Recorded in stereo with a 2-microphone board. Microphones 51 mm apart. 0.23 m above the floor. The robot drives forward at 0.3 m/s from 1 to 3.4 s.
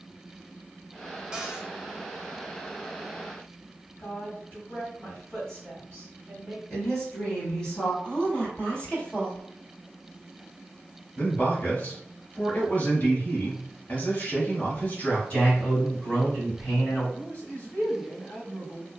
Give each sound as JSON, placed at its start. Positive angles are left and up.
{"t": 1.3, "sound": "a cupboard door", "side_deg": -15, "distance_m": 0.6}
{"t": 4.0, "sound": "a woman speaking", "side_deg": 20, "distance_m": 1.2}
{"t": 6.7, "sound": "a woman speaking", "side_deg": 15, "distance_m": 1.2}
{"t": 8.0, "sound": "a woman speaking", "side_deg": 20, "distance_m": 1.9}
{"t": 11.2, "sound": "a man speaking", "side_deg": 35, "distance_m": 1.1}
{"t": 15.3, "sound": "a man speaking", "side_deg": 30, "distance_m": 1.7}
{"t": 17.1, "sound": "a man speaking", "side_deg": 30, "distance_m": 1.1}